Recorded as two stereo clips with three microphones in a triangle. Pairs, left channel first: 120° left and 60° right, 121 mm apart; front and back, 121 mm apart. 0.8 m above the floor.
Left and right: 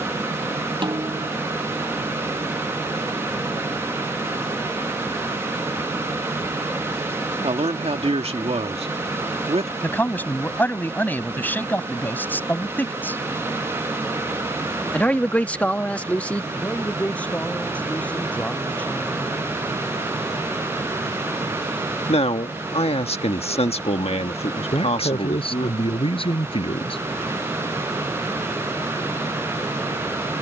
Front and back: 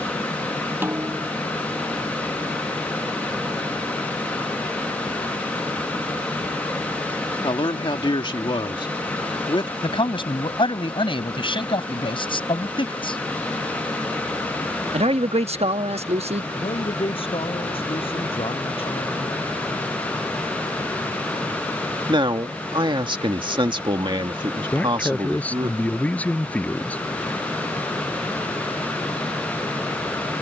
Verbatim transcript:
I learned how dear she was. With the congressmen were utterly unable to shake off the ghosts of the pickets. And are you a great scholar? Asked Lucy. Are you a great scholar? Asked Lucy. Now, I ask any sensible man if it was Black possible to... in the Elysian fields.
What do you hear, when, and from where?
0.8 s a snare drum: 110° right
7.4 s a man speaking: 40° right
9.8 s a man speaking: 45° left
14.9 s a man speaking: 160° right
16.5 s a man speaking: 40° left
22.1 s a man speaking: 140° left
24.7 s a man speaking: 80° left